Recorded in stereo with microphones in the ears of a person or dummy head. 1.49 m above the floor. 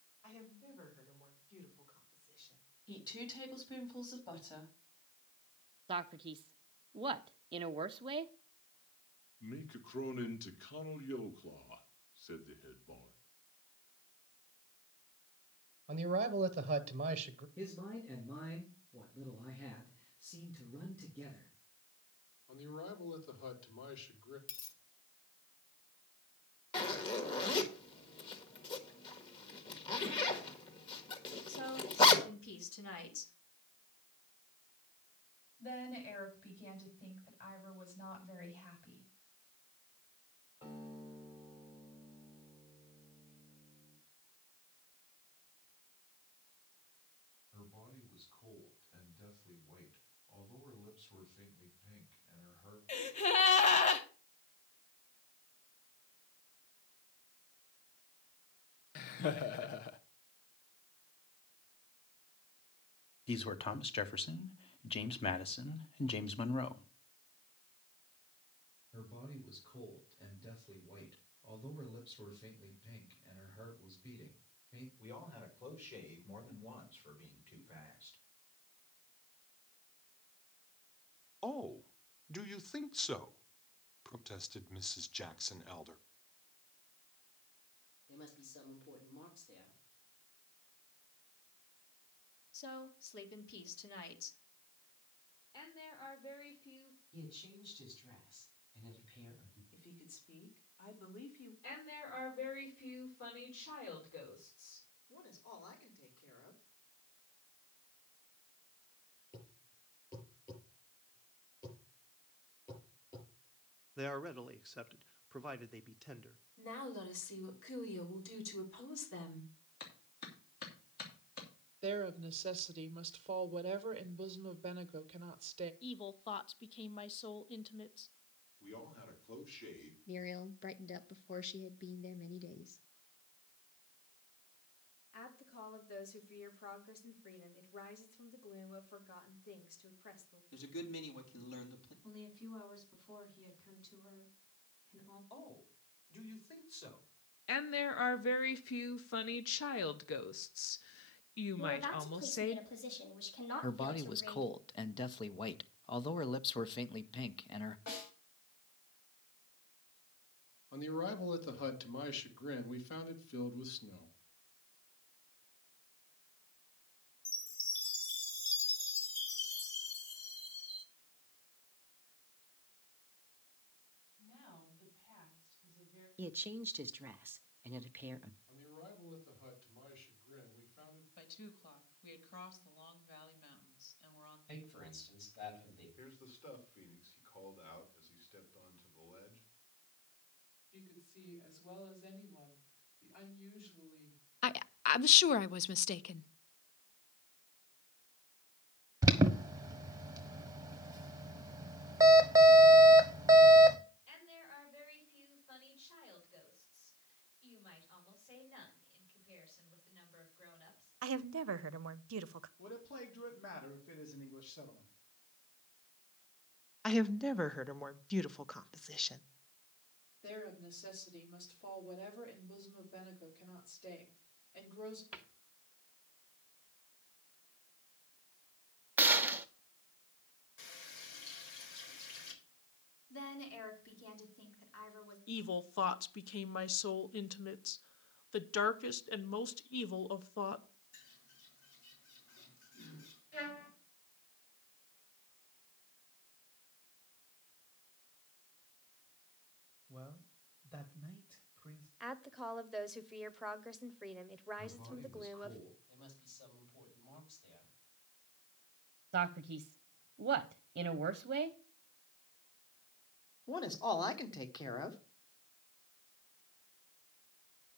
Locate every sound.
0.2 s a woman speaking: 30° left (ahead or behind), 5 m; by 2.6 s 55° left (ahead or behind), 4 m
2.9 s a woman speaking: 25° left (ahead or behind), 3 m
5.9 s a man speaking: 25° right (ahead or behind), 0.6 m
9.4 s a man speaking: 75° left (ahead or behind), 1.9 m
15.9 s a man speaking: 45° right (ahead or behind), 1.1 m
17.6 s a man speaking: 15° left (ahead or behind), 3 m
22.5 s a man speaking: 70° left (ahead or behind), 3.5 m
24.5 s a dropped coin: 50° left (ahead or behind), 1.9 m
26.7 s a zipper: 30° left (ahead or behind), 1.6 m
31.5 s a woman speaking: 80° left, 3 m
35.6 s a woman speaking: 40° left (ahead or behind), 8 m
40.6 s a guitar: 35° left (ahead or behind), 3.5 m
47.5 s a man speaking: 30° left (ahead or behind), 4.5 m
52.9 s a gasp: 35° left (ahead or behind), 1.1 m
59.0 s laughter: 50° left (ahead or behind), 0.6 m
63.3 s a man speaking: 30° left (ahead or behind), 0.8 m
68.9 s a man speaking: 20° left (ahead or behind), 7 m
75.0 s a man speaking: 40° left (ahead or behind), 4.5 m
81.4 s a man speaking: 5° left (ahead or behind), 0.7 m
88.1 s a woman speaking: 70° left (ahead or behind), 3 m
92.5 s a woman speaking: 60° left (ahead or behind), 2 m
95.5 s a woman speaking: 25° left (ahead or behind), 1.4 m
97.1 s a woman speaking: 25° left (ahead or behind), 4.5 m
99.7 s a woman speaking: 45° left (ahead or behind), 2.5 m
101.6 s a woman speaking: 70° left (ahead or behind), 5.5 m
105.1 s a man speaking: 80° left, 4.5 m
109.3 s a thud: 20° left (ahead or behind), 6 m
114.0 s a man speaking: centre (ahead or behind), 0.6 m
116.6 s a woman speaking: 75° left (ahead or behind), 4.5 m
119.8 s a clap: 50° left (ahead or behind), 3 m
121.8 s a woman speaking: 35° right (ahead or behind), 1.0 m
125.8 s a woman speaking: 35° left (ahead or behind), 0.8 m
128.6 s a man speaking: 60° left (ahead or behind), 3.5 m
130.1 s a woman speaking: 40° left (ahead or behind), 0.7 m
135.1 s a woman speaking: 55° left (ahead or behind), 2.5 m
140.5 s a man speaking: 75° left (ahead or behind), 4 m
142.0 s a woman speaking: 20° left (ahead or behind), 4.5 m
145.3 s a man speaking: 30° left (ahead or behind), 3.5 m
147.5 s a woman speaking: 65° left (ahead or behind), 0.6 m
151.6 s a woman speaking: 70° left (ahead or behind), 3 m
153.6 s a man speaking: 30° left (ahead or behind), 0.7 m
157.9 s a snare drum: 45° left (ahead or behind), 7 m
160.7 s a man speaking: 65° left (ahead or behind), 2 m
167.2 s a chime: 15° left (ahead or behind), 1.3 m
174.2 s a woman speaking: 30° left (ahead or behind), 7 m
176.2 s a woman speaking: 15° right (ahead or behind), 0.6 m
178.5 s a man speaking: 65° left (ahead or behind), 5 m
181.2 s a woman speaking: 55° left (ahead or behind), 3 m
184.5 s a man speaking: 55° left (ahead or behind), 8 m
186.0 s a man speaking: 40° left (ahead or behind), 3.5 m
190.7 s a woman speaking: 50° left (ahead or behind), 8.5 m
194.4 s a woman speaking: 45° left (ahead or behind), 0.5 m
199.0 s an alarm: 20° right (ahead or behind), 0.8 m
204.1 s a woman speaking: 35° left (ahead or behind), 4.5 m
211.0 s a woman speaking: 75° right (ahead or behind), 0.5 m
212.6 s a man speaking: 65° left (ahead or behind), 2.5 m
216.8 s a woman speaking: centre (ahead or behind), 0.5 m
220.2 s a woman speaking: 55° left (ahead or behind), 4 m
225.1 s a cupboard door: 10° right (ahead or behind), 1.0 m
229.0 s a gunshot: 10° right (ahead or behind), 0.7 m
230.6 s a running tap: 70° left (ahead or behind), 4.5 m
233.1 s a woman speaking: 85° left, 4 m
235.3 s a woman speaking: 80° left, 0.9 m
240.9 s a bird: 70° left (ahead or behind), 5.5 m
243.3 s a trumpet: 45° left (ahead or behind), 8 m
249.9 s a man speaking: 10° left (ahead or behind), 1.3 m
252.0 s a woman speaking: centre (ahead or behind), 0.9 m
254.6 s a man speaking: 25° left (ahead or behind), 6 m
255.9 s a woman speaking: 60° left (ahead or behind), 7 m
259.1 s a man speaking: 50° right (ahead or behind), 0.6 m
263.5 s a man speaking: 25° left (ahead or behind), 1.1 m